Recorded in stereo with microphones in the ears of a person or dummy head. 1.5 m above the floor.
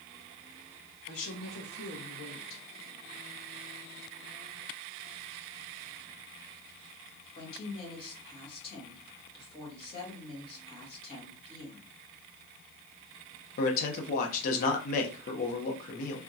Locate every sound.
1.1 s a woman speaking: 80° left, 1.8 m
7.3 s a woman speaking: 25° left (ahead or behind), 2 m
13.6 s a man speaking: 45° left (ahead or behind), 0.8 m